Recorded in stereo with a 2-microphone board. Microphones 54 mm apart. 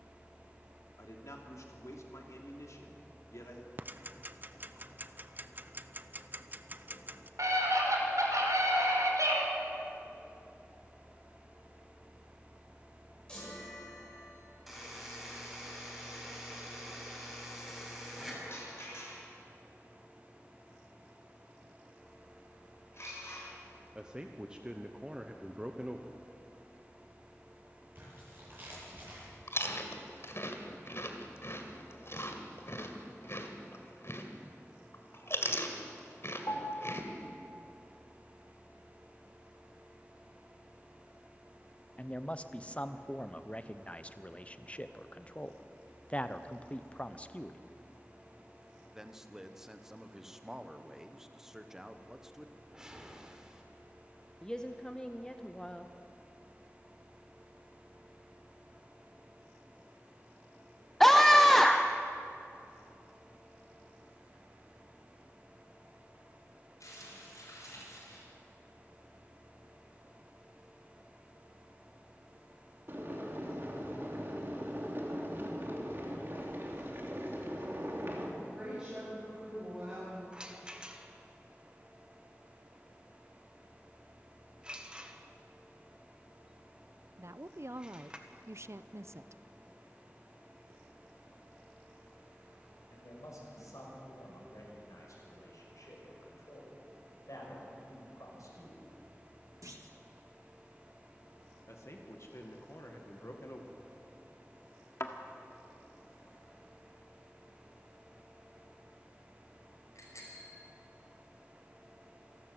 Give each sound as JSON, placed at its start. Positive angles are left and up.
{"t": 1.0, "sound": "a man speaking", "side_deg": 70, "distance_m": 3.0}
{"t": 3.8, "sound": "ticking", "side_deg": -35, "distance_m": 0.6}
{"t": 7.4, "sound": "a scream", "side_deg": -80, "distance_m": 5.0}
{"t": 13.3, "sound": "a chime", "side_deg": 20, "distance_m": 7.5}
{"t": 14.7, "sound": "a buzzer", "side_deg": 0, "distance_m": 7.0}
{"t": 18.4, "sound": "a rattle", "side_deg": 50, "distance_m": 7.5}
{"t": 23.9, "sound": "a man speaking", "side_deg": -15, "distance_m": 0.9}
{"t": 27.9, "sound": "tearing paper", "side_deg": -40, "distance_m": 9.5}
{"t": 29.5, "sound": "chewing", "side_deg": 55, "distance_m": 2.0}
{"t": 36.5, "sound": "a piano", "side_deg": 65, "distance_m": 2.5}
{"t": 42.0, "sound": "a man speaking", "side_deg": 25, "distance_m": 0.8}
{"t": 48.9, "sound": "a man speaking", "side_deg": -5, "distance_m": 1.1}
{"t": 52.6, "sound": "a whoosh", "side_deg": -15, "distance_m": 1.8}
{"t": 54.4, "sound": "a woman speaking", "side_deg": 15, "distance_m": 0.8}
{"t": 61.0, "sound": "a scream", "side_deg": 5, "distance_m": 0.6}
{"t": 66.8, "sound": "crumpling", "side_deg": 85, "distance_m": 7.0}
{"t": 72.9, "sound": "boiling", "side_deg": -45, "distance_m": 3.0}
{"t": 78.4, "sound": "a woman speaking", "side_deg": -15, "distance_m": 9.0}
{"t": 80.3, "sound": "a rattle", "side_deg": -20, "distance_m": 1.4}
{"t": 87.2, "sound": "a woman speaking", "side_deg": -55, "distance_m": 0.5}
{"t": 92.9, "sound": "a man speaking", "side_deg": 80, "distance_m": 6.0}
{"t": 99.6, "sound": "a clunk", "side_deg": -75, "distance_m": 1.6}
{"t": 101.7, "sound": "a man speaking", "side_deg": 60, "distance_m": 1.7}
{"t": 105.0, "sound": "a thud", "side_deg": 55, "distance_m": 1.6}
{"t": 110.0, "sound": "a bicycle bell", "side_deg": 75, "distance_m": 5.5}